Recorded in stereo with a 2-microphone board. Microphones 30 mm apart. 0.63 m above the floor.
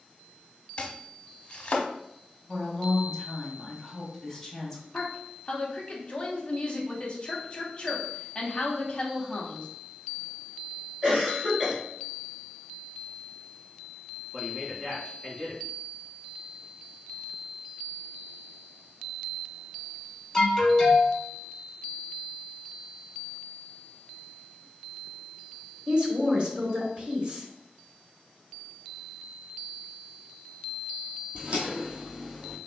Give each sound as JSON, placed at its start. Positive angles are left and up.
{"t": 0.8, "sound": "chopping", "side_deg": 45, "distance_m": 0.6}
{"t": 2.5, "sound": "a woman speaking", "side_deg": 10, "distance_m": 1.3}
{"t": 4.9, "sound": "a woman speaking", "side_deg": 35, "distance_m": 0.8}
{"t": 11.0, "sound": "a cough", "side_deg": -30, "distance_m": 1.7}
{"t": 14.3, "sound": "a man speaking", "side_deg": -25, "distance_m": 1.1}
{"t": 20.3, "sound": "an alarm", "side_deg": 15, "distance_m": 1.5}
{"t": 25.9, "sound": "a woman speaking", "side_deg": -35, "distance_m": 1.4}
{"t": 31.4, "sound": "footsteps", "side_deg": -50, "distance_m": 1.0}